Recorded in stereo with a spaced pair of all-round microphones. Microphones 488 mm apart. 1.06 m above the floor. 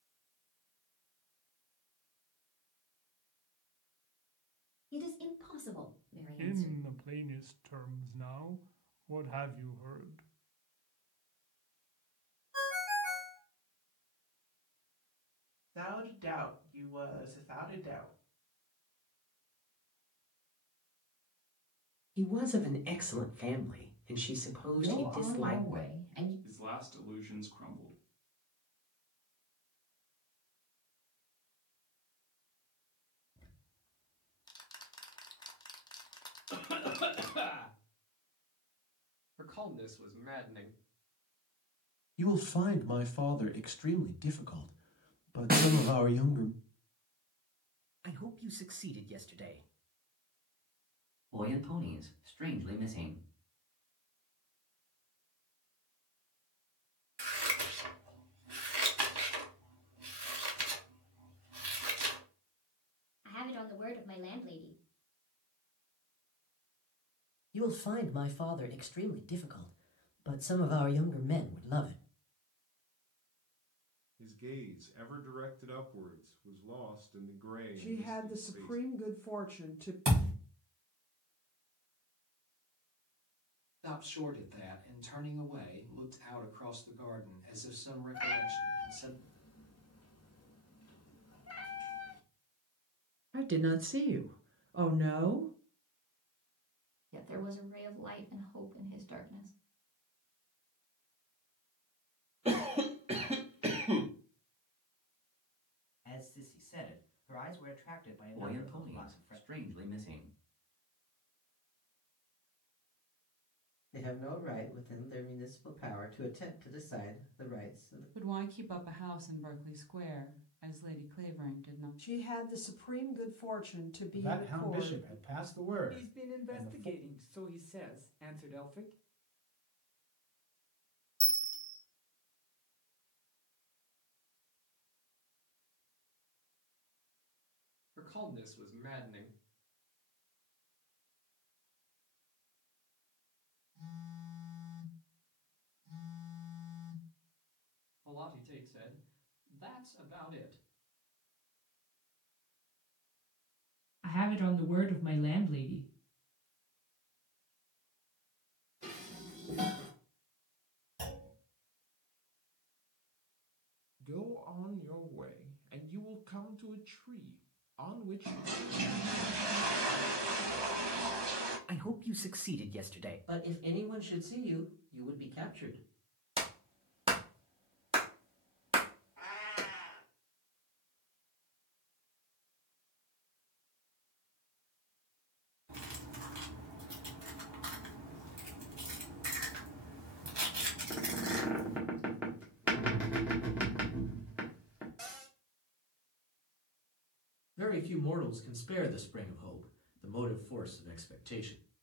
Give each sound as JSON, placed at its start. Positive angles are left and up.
{"t": 4.9, "sound": "a woman speaking", "side_deg": 5, "distance_m": 1.7}
{"t": 6.4, "sound": "a woman speaking", "side_deg": -50, "distance_m": 0.5}
{"t": 12.5, "sound": "a ringtone", "side_deg": -35, "distance_m": 1.7}
{"t": 15.8, "sound": "a woman speaking", "side_deg": -60, "distance_m": 1.6}
{"t": 22.2, "sound": "a woman speaking", "side_deg": -5, "distance_m": 1.4}
{"t": 24.8, "sound": "a man speaking", "side_deg": -50, "distance_m": 3.0}
{"t": 26.4, "sound": "a man speaking", "side_deg": -35, "distance_m": 1.5}
{"t": 33.4, "sound": "ticking", "side_deg": 10, "distance_m": 0.6}
{"t": 36.5, "sound": "a cough", "side_deg": 10, "distance_m": 1.1}
{"t": 39.4, "sound": "a man speaking", "side_deg": -50, "distance_m": 1.4}
{"t": 42.2, "sound": "a man speaking", "side_deg": 60, "distance_m": 0.7}
{"t": 45.5, "sound": "a snare drum", "side_deg": -20, "distance_m": 0.7}
{"t": 48.0, "sound": "a man speaking", "side_deg": -25, "distance_m": 0.5}
{"t": 51.3, "sound": "a man speaking", "side_deg": -60, "distance_m": 2.5}
{"t": 57.2, "sound": "scissors", "side_deg": -50, "distance_m": 0.9}
{"t": 63.2, "sound": "a woman speaking", "side_deg": 25, "distance_m": 1.9}
{"t": 67.5, "sound": "a man speaking", "side_deg": 65, "distance_m": 0.7}
{"t": 74.2, "sound": "a man speaking", "side_deg": -30, "distance_m": 0.7}
{"t": 77.8, "sound": "a woman speaking", "side_deg": 5, "distance_m": 0.7}
{"t": 80.0, "sound": "a thud", "side_deg": -50, "distance_m": 2.0}
{"t": 83.8, "sound": "a man speaking", "side_deg": -55, "distance_m": 2.0}
{"t": 88.1, "sound": "a cat meowing", "side_deg": 30, "distance_m": 0.6}
{"t": 93.3, "sound": "a woman speaking", "side_deg": -25, "distance_m": 0.6}
{"t": 97.1, "sound": "a woman speaking", "side_deg": -35, "distance_m": 1.3}
{"t": 102.5, "sound": "a cough", "side_deg": -10, "distance_m": 1.1}
{"t": 106.0, "sound": "a man speaking", "side_deg": 15, "distance_m": 2.0}
{"t": 108.3, "sound": "a man speaking", "side_deg": -45, "distance_m": 1.3}
{"t": 113.9, "sound": "a man speaking", "side_deg": 40, "distance_m": 1.4}
{"t": 118.2, "sound": "a woman speaking", "side_deg": -50, "distance_m": 0.8}
{"t": 122.0, "sound": "a woman speaking", "side_deg": 65, "distance_m": 0.9}
{"t": 124.1, "sound": "a man speaking", "side_deg": -80, "distance_m": 1.0}
{"t": 125.9, "sound": "a man speaking", "side_deg": 0, "distance_m": 1.1}
{"t": 131.2, "sound": "a bell", "side_deg": -5, "distance_m": 0.7}
{"t": 138.0, "sound": "a man speaking", "side_deg": -20, "distance_m": 1.5}
{"t": 143.8, "sound": "a phone buzzing", "side_deg": -70, "distance_m": 2.0}
{"t": 148.1, "sound": "a man speaking", "side_deg": -50, "distance_m": 1.9}
{"t": 154.0, "sound": "a woman speaking", "side_deg": 35, "distance_m": 2.5}
{"t": 158.8, "sound": "dishes clattering", "side_deg": -15, "distance_m": 2.0}
{"t": 161.0, "sound": "a clunk", "side_deg": -50, "distance_m": 3.0}
{"t": 164.0, "sound": "a man speaking", "side_deg": -35, "distance_m": 0.7}
{"t": 168.2, "sound": "a toilet flushing", "side_deg": -55, "distance_m": 0.8}
{"t": 171.7, "sound": "a man speaking", "side_deg": -5, "distance_m": 0.5}
{"t": 173.3, "sound": "a woman speaking", "side_deg": -70, "distance_m": 1.7}
{"t": 176.4, "sound": "a clap", "side_deg": -10, "distance_m": 1.2}
{"t": 179.2, "sound": "a cat meowing", "side_deg": -35, "distance_m": 2.5}
{"t": 185.7, "sound": "cutlery clinking", "side_deg": -55, "distance_m": 1.2}
{"t": 190.8, "sound": "a squeak", "side_deg": -5, "distance_m": 1.4}
{"t": 195.0, "sound": "a cupboard door", "side_deg": -70, "distance_m": 2.0}
{"t": 197.6, "sound": "a man speaking", "side_deg": 30, "distance_m": 1.9}